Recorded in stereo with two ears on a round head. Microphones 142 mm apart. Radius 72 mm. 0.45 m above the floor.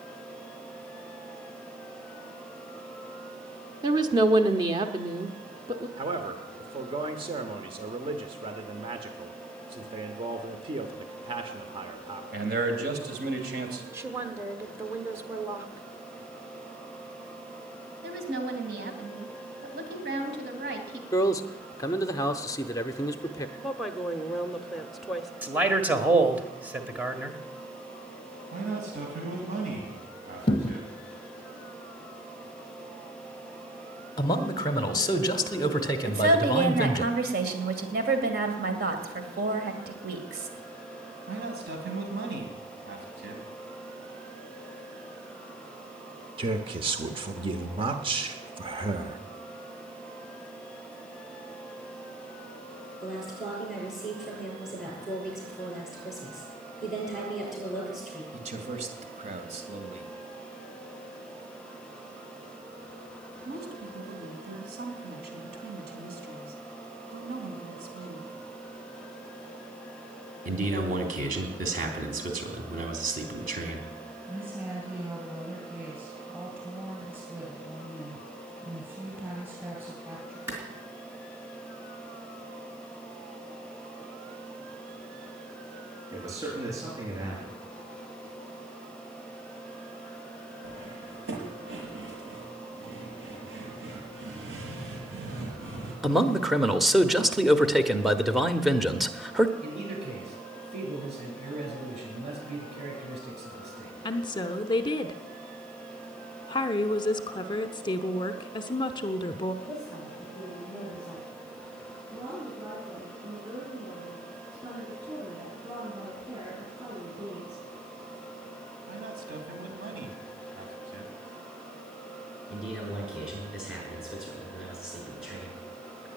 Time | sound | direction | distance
3.8 | a woman speaking | 25° right (ahead or behind) | 1.2 m
6.0 | a man speaking | 30° right (ahead or behind) | 1.2 m
12.3 | a man speaking | 65° right (ahead or behind) | 3 m
13.9 | a woman speaking | 15° right (ahead or behind) | 1.4 m
18.0 | a woman speaking | 70° right (ahead or behind) | 3 m
21.1 | a man speaking | 20° left (ahead or behind) | 0.7 m
23.6 | a woman speaking | centre (ahead or behind) | 0.9 m
25.4 | a man speaking | 10° right (ahead or behind) | 1.4 m
28.5 | a man speaking | 45° right (ahead or behind) | 3.5 m
30.5 | a thud | 35° left (ahead or behind) | 1.1 m
34.2 | a man speaking | 25° left (ahead or behind) | 1.4 m
36.0 | a woman speaking | 60° right (ahead or behind) | 2.5 m
41.3 | a man speaking | 70° right (ahead or behind) | 3.5 m
46.4 | a man speaking | 30° right (ahead or behind) | 1.1 m
53.0 | a woman speaking | centre (ahead or behind) | 8.5 m
58.3 | a man speaking | 40° right (ahead or behind) | 2.5 m
63.5 | a woman speaking | 70° right (ahead or behind) | 4 m
70.5 | a man speaking | 55° right (ahead or behind) | 3 m
74.3 | a woman speaking | 15° right (ahead or behind) | 3 m
80.5 | a clap | 15° right (ahead or behind) | 4 m
86.1 | a man speaking | 25° right (ahead or behind) | 9.5 m
90.6 | cutlery clinking | 85° right | 6 m
96.0 | a man speaking | centre (ahead or behind) | 1.1 m
99.6 | a man speaking | 40° right (ahead or behind) | 9 m
104.0 | a woman speaking | 30° left (ahead or behind) | 0.9 m
109.6 | a woman speaking | 5° left (ahead or behind) | 3 m
112.1 | a woman speaking | 30° right (ahead or behind) | 6.5 m
118.9 | a man speaking | 65° right (ahead or behind) | 3 m
122.5 | a man speaking | 5° right (ahead or behind) | 7.5 m